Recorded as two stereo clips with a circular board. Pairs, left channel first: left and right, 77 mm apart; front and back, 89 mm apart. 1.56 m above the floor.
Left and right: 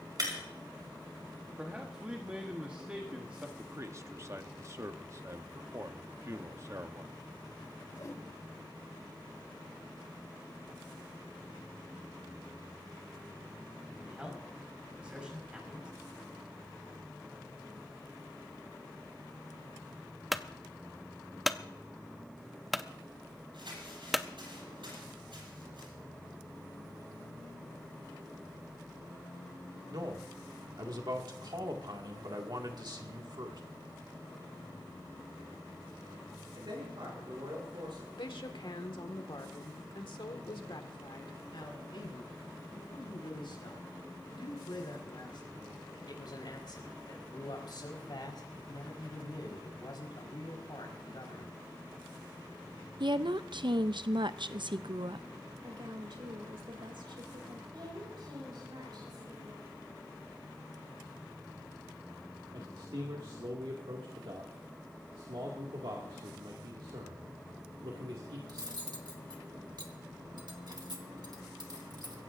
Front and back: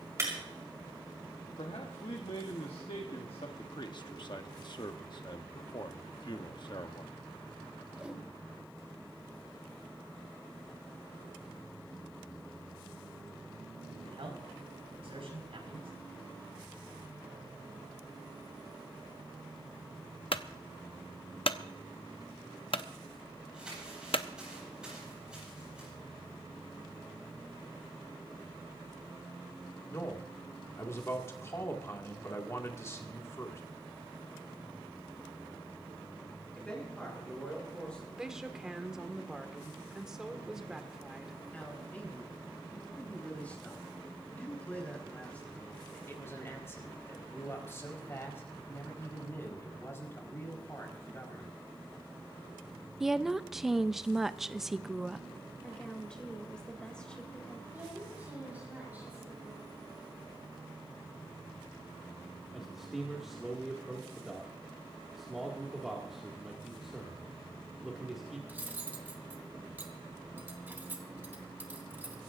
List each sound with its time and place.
0.2 s breaking glass: 120° right, 4 m
1.6 s a man speaking: 15° right, 1.2 m
3.6 s a man speaking: 35° right, 1.0 m
7.9 s a whoosh: 105° left, 1.7 m
13.9 s a man speaking: 170° right, 5 m
20.3 s a clunk: straight ahead, 0.6 m
23.5 s crumpling: 100° right, 10 m
29.9 s a man speaking: 60° right, 2 m
36.5 s a man speaking: 80° right, 7.5 m
38.1 s a woman speaking: 95° left, 1.8 m
41.5 s a man speaking: 75° left, 5 m
46.1 s a man speaking: 65° left, 4.5 m
53.0 s a woman speaking: 95° right, 0.6 m
55.6 s a woman speaking: 80° right, 2.5 m
57.7 s a woman speaking: 110° right, 6 m
62.5 s a man speaking: 95° right, 2 m
68.5 s cutlery clinking: 110° right, 1.9 m